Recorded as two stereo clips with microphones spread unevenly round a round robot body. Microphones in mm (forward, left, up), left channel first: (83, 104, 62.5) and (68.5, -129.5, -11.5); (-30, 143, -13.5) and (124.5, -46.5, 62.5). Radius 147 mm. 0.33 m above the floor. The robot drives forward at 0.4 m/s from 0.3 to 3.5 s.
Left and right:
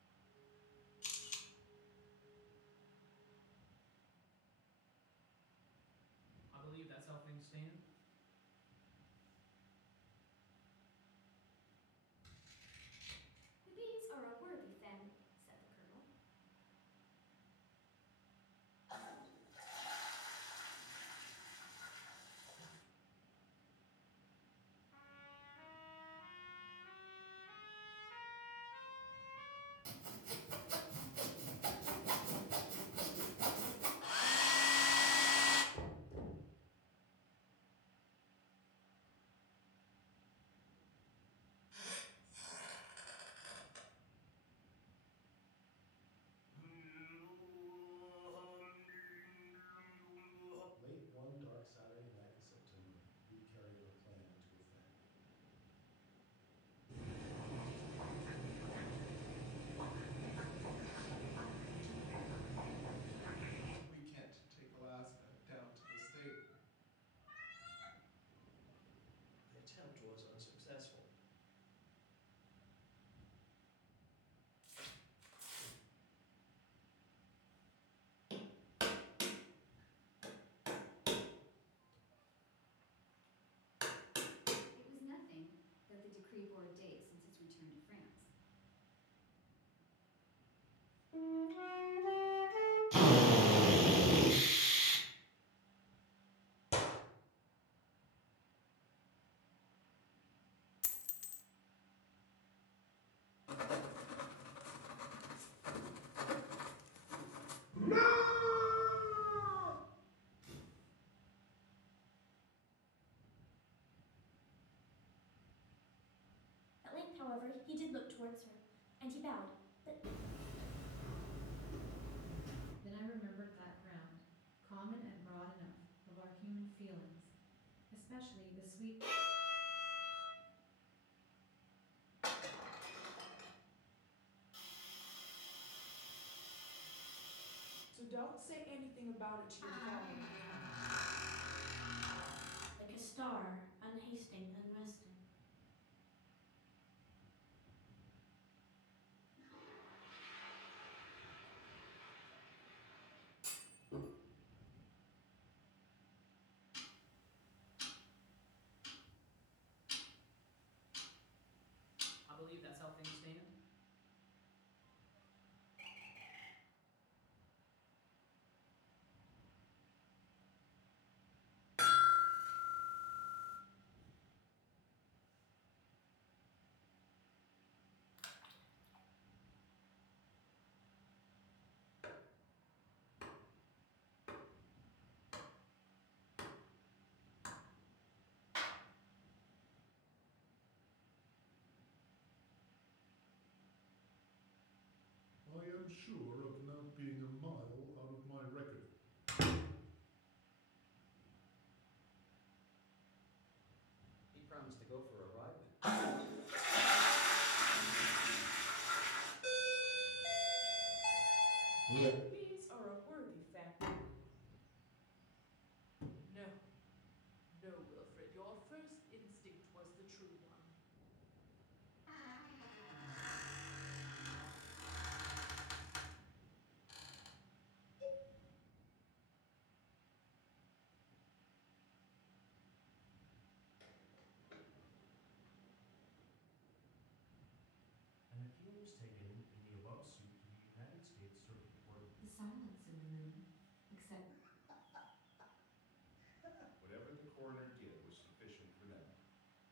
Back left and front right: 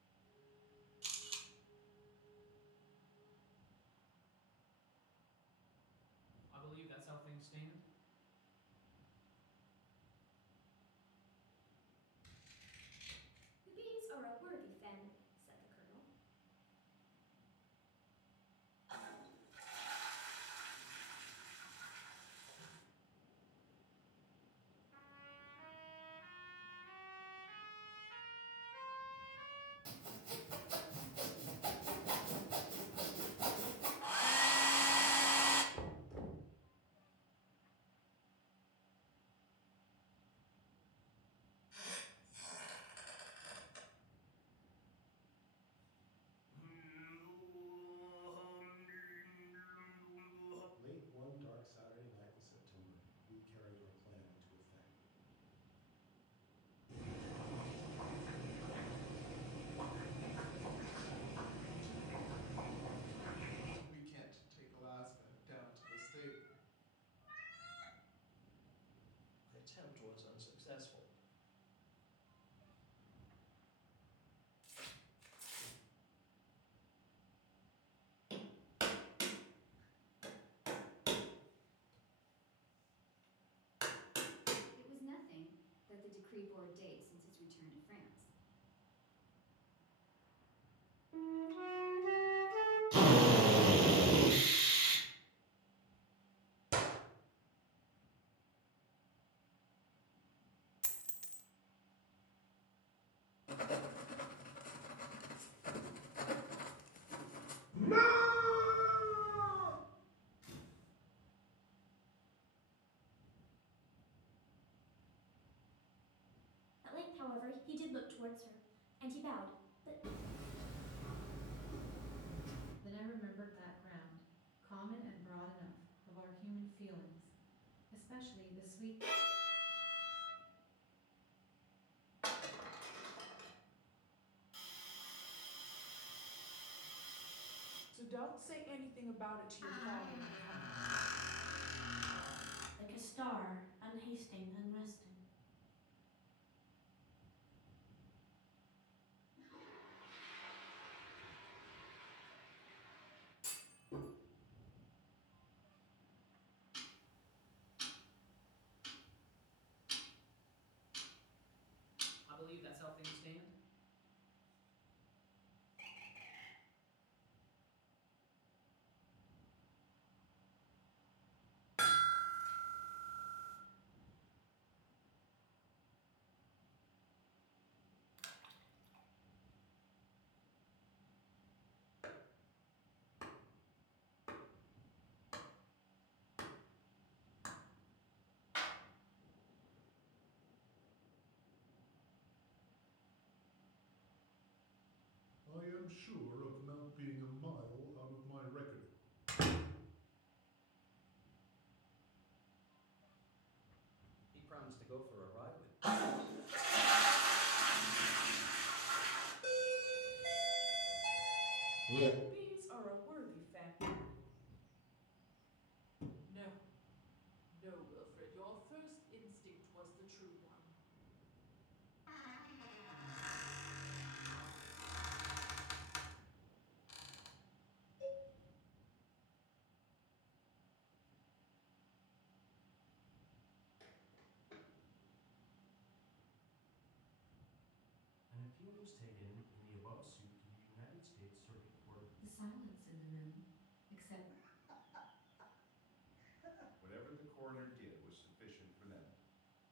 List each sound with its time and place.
1.0 s a camera shutter: 20° left, 0.8 m; by 1.5 s 35° left, 0.7 m
6.5 s a man speaking: 155° left, 1.8 m
12.2 s scissors: 175° left, 1.2 m
13.7 s a woman speaking: 20° left, 1.9 m
18.9 s a toilet flushing: straight ahead, 0.8 m
24.9 s a trumpet: 25° left, 2 m
29.9 s sawing: 130° right, 0.7 m
34.0 s a hair dryer: 50° left, 0.8 m
35.7 s knocking: 160° left, 0.8 m
41.7 s a squeak: straight behind, 1.8 m
46.5 s singing: 85° left, 0.8 m
50.8 s a man speaking: 45° left, 2.5 m
56.9 s boiling: 175° left, 2 m
63.9 s a woman speaking: 70° left, 2 m
65.8 s a cat meowing: 70° left, 2.0 m
69.5 s a man speaking: 145° left, 1.1 m
74.6 s tearing paper: 160° right, 0.6 m
78.3 s hammering: 140° right, 1.0 m
84.8 s a woman speaking: 105° left, 1.4 m
91.1 s a flute: 15° left, 1.1 m
92.9 s a drill: 140° right, 1.5 m
96.7 s a gunshot: 10° left, 0.6 m
100.8 s a dropped coin: 70° left, 0.5 m
103.5 s writing: 80° left, 0.6 m
107.7 s a scream: straight behind, 1.2 m
110.4 s a camera shutter: straight behind, 1.0 m
116.8 s a woman speaking: 25° left, 1.5 m
120.0 s hammering: 150° right, 2.5 m
122.8 s a woman speaking: 145° right, 2 m
129.0 s a violin: 45° left, 2.5 m
132.2 s breaking glass: 45° left, 1.9 m
134.5 s a hiss: 170° left, 1.7 m
137.9 s a woman speaking: 165° left, 0.9 m
139.6 s a squeak: 90° left, 0.7 m
142.8 s a woman speaking: 155° right, 2.5 m
149.3 s a toilet flushing: 175° right, 2 m
153.4 s a clunk: 170° right, 2.5 m
156.7 s ticking: 45° left, 2.5 m
162.2 s a man speaking: 110° right, 1.2 m
165.8 s a bird: 160° right, 1.3 m
171.8 s a chime: straight behind, 1.0 m
178.2 s a splash: 15° left, 1.2 m
182.0 s chopping: 130° left, 1.4 m
188.6 s a clap: 160° right, 2 m
195.5 s a man speaking: 120° right, 1.1 m
199.3 s a door slam: 120° right, 1.1 m
204.3 s a man speaking: 50° left, 1.4 m
205.8 s a toilet flushing: 20° left, 1.7 m
209.4 s a doorbell: 25° left, 1.7 m
212.2 s a woman speaking: 50° left, 1.9 m
213.8 s tapping: 60° left, 0.5 m
216.2 s a woman speaking: 130° right, 1.0 m
222.1 s a squeak: 120° left, 0.8 m
228.0 s a cowbell: 150° right, 2 m
233.8 s footsteps: 45° left, 2.5 m
238.3 s a man speaking: 60° left, 3 m
242.2 s a woman speaking: 175° left, 2 m
244.3 s laughter: 125° right, 1.8 m
246.8 s a man speaking: 45° left, 2 m